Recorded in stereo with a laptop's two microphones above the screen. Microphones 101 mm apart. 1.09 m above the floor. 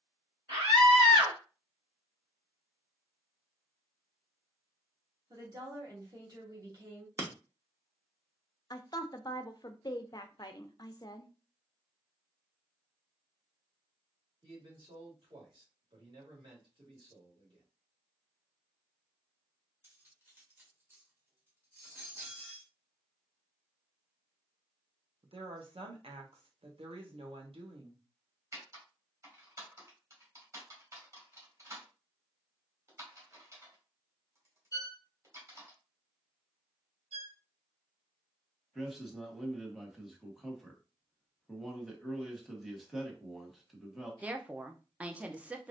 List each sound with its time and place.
0.5 s a scream: 50° right (ahead or behind), 1.5 m
5.3 s a woman speaking: 40° right (ahead or behind), 1.1 m
7.2 s breaking glass: 30° right (ahead or behind), 1.0 m
8.7 s a woman speaking: 40° left (ahead or behind), 0.6 m
14.4 s a man speaking: 55° right (ahead or behind), 1.8 m
19.8 s cutlery clinking: 25° right (ahead or behind), 0.9 m
25.2 s a woman speaking: 70° right (ahead or behind), 0.8 m
28.5 s typing on a keyboard: 30° right (ahead or behind), 1.2 m
34.7 s a violin: 40° left (ahead or behind), 1.0 m
37.1 s a violin: 80° right, 0.5 m
38.8 s a man speaking: centre (ahead or behind), 1.3 m
44.2 s a woman speaking: 15° right (ahead or behind), 0.5 m